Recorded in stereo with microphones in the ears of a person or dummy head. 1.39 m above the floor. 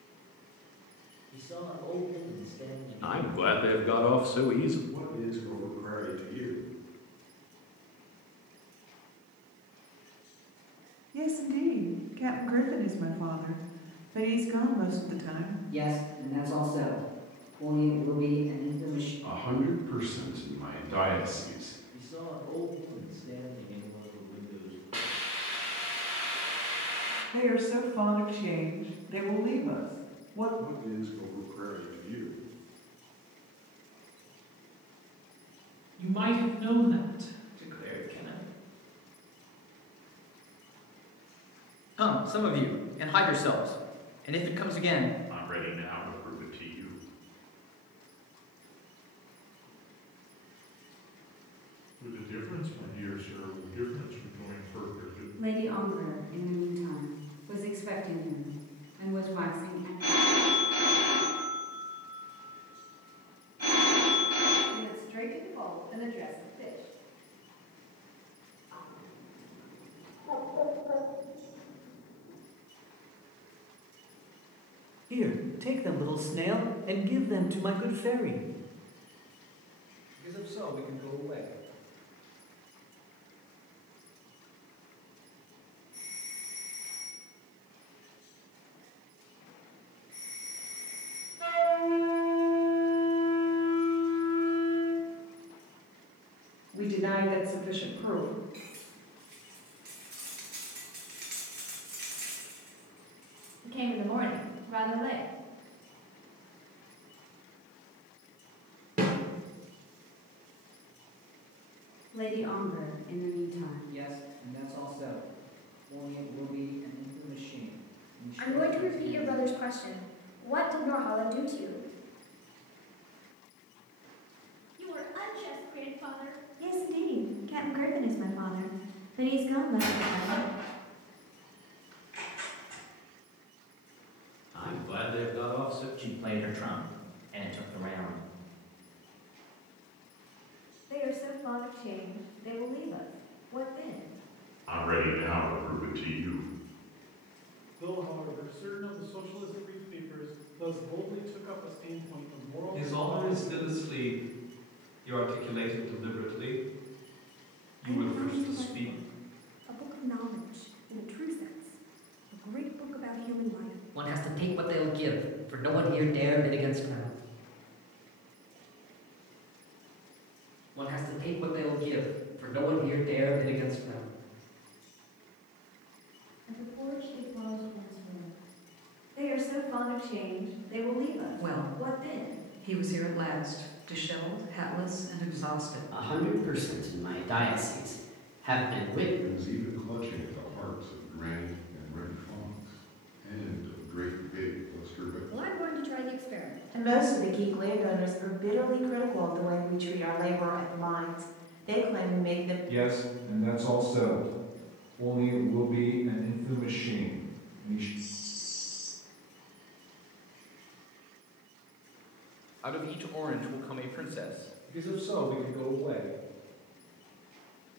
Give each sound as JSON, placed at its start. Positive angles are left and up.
{"t": 1.3, "sound": "a man speaking", "side_deg": -30, "distance_m": 0.8}
{"t": 3.0, "sound": "a man speaking", "side_deg": 70, "distance_m": 0.5}
{"t": 4.9, "sound": "a man speaking", "side_deg": -45, "distance_m": 1.8}
{"t": 11.1, "sound": "a woman speaking", "side_deg": -65, "distance_m": 0.7}
{"t": 15.7, "sound": "a man speaking", "side_deg": -20, "distance_m": 2.0}
{"t": 19.2, "sound": "a man speaking", "side_deg": -85, "distance_m": 1.0}
{"t": 21.9, "sound": "a man speaking", "side_deg": -15, "distance_m": 1.7}
{"t": 24.9, "sound": "a hiss", "side_deg": -35, "distance_m": 0.9}
{"t": 27.3, "sound": "a woman speaking", "side_deg": -30, "distance_m": 1.1}
{"t": 30.6, "sound": "a man speaking", "side_deg": -65, "distance_m": 1.1}
{"t": 36.0, "sound": "a woman speaking", "side_deg": -45, "distance_m": 1.2}
{"t": 42.0, "sound": "a man speaking", "side_deg": 60, "distance_m": 0.6}
{"t": 45.3, "sound": "a man speaking", "side_deg": -70, "distance_m": 1.8}
{"t": 52.0, "sound": "a man speaking", "side_deg": 20, "distance_m": 0.9}
{"t": 55.4, "sound": "a woman speaking", "side_deg": -50, "distance_m": 1.4}
{"t": 60.0, "sound": "a phone ringing", "side_deg": -40, "distance_m": 1.4}
{"t": 64.7, "sound": "a woman speaking", "side_deg": -30, "distance_m": 1.2}
{"t": 68.7, "sound": "a bird", "side_deg": 60, "distance_m": 0.7}
{"t": 75.1, "sound": "a man speaking", "side_deg": -15, "distance_m": 0.5}
{"t": 80.2, "sound": "a man speaking", "side_deg": -85, "distance_m": 1.6}
{"t": 85.9, "sound": "a doorbell", "side_deg": -45, "distance_m": 2.0}
{"t": 91.4, "sound": "a flute", "side_deg": -25, "distance_m": 0.6}
{"t": 96.7, "sound": "a woman speaking", "side_deg": -45, "distance_m": 1.6}
{"t": 98.5, "sound": "cutlery clinking", "side_deg": -50, "distance_m": 0.8}
{"t": 103.6, "sound": "a woman speaking", "side_deg": -50, "distance_m": 1.1}
{"t": 109.0, "sound": "a snare drum", "side_deg": -35, "distance_m": 0.7}
{"t": 112.1, "sound": "a woman speaking", "side_deg": 35, "distance_m": 0.7}
{"t": 113.9, "sound": "a man speaking", "side_deg": -45, "distance_m": 0.5}
{"t": 118.4, "sound": "a woman speaking", "side_deg": 45, "distance_m": 0.7}
{"t": 124.8, "sound": "a woman speaking", "side_deg": -30, "distance_m": 0.8}
{"t": 126.6, "sound": "a woman speaking", "side_deg": -55, "distance_m": 0.7}
{"t": 129.8, "sound": "a squeak", "side_deg": -60, "distance_m": 1.8}
{"t": 131.9, "sound": "tearing paper", "side_deg": -45, "distance_m": 1.6}
{"t": 134.5, "sound": "a man speaking", "side_deg": 25, "distance_m": 0.9}
{"t": 136.0, "sound": "a man speaking", "side_deg": -60, "distance_m": 1.2}
{"t": 140.9, "sound": "a woman speaking", "side_deg": 85, "distance_m": 0.7}
{"t": 144.7, "sound": "a man speaking", "side_deg": -75, "distance_m": 1.7}
{"t": 147.8, "sound": "a man speaking", "side_deg": -25, "distance_m": 1.7}
{"t": 152.7, "sound": "a man speaking", "side_deg": -75, "distance_m": 1.9}
{"t": 157.8, "sound": "a woman speaking", "side_deg": -60, "distance_m": 0.5}
{"t": 163.9, "sound": "a man speaking", "side_deg": -60, "distance_m": 0.8}
{"t": 170.8, "sound": "a man speaking", "side_deg": -55, "distance_m": 2.0}
{"t": 176.5, "sound": "a woman speaking", "side_deg": -65, "distance_m": 1.4}
{"t": 179.2, "sound": "a woman speaking", "side_deg": -30, "distance_m": 1.8}
{"t": 181.4, "sound": "a woman speaking", "side_deg": -70, "distance_m": 0.8}
{"t": 185.9, "sound": "a man speaking", "side_deg": -35, "distance_m": 1.0}
{"t": 189.2, "sound": "a man speaking", "side_deg": 30, "distance_m": 0.9}
{"t": 195.3, "sound": "a woman speaking", "side_deg": -35, "distance_m": 0.6}
{"t": 196.7, "sound": "a woman speaking", "side_deg": -65, "distance_m": 1.1}
{"t": 202.7, "sound": "a man speaking", "side_deg": -80, "distance_m": 1.0}
{"t": 208.0, "sound": "a rattle", "side_deg": 25, "distance_m": 0.7}
{"t": 212.6, "sound": "a man speaking", "side_deg": 10, "distance_m": 0.5}
{"t": 214.7, "sound": "a man speaking", "side_deg": -30, "distance_m": 0.8}